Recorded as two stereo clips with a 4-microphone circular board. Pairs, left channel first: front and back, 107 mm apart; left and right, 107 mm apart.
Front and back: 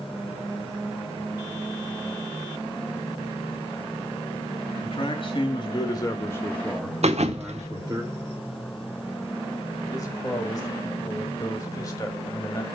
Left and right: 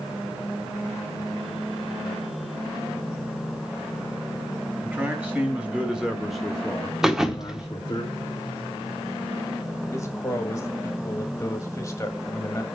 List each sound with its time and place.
4.8 s a man speaking: 20° right, 1.9 m; by 8.0 s 140° left, 1.5 m
7.0 s a thud: 175° right, 0.8 m
9.9 s a man speaking: 40° left, 1.2 m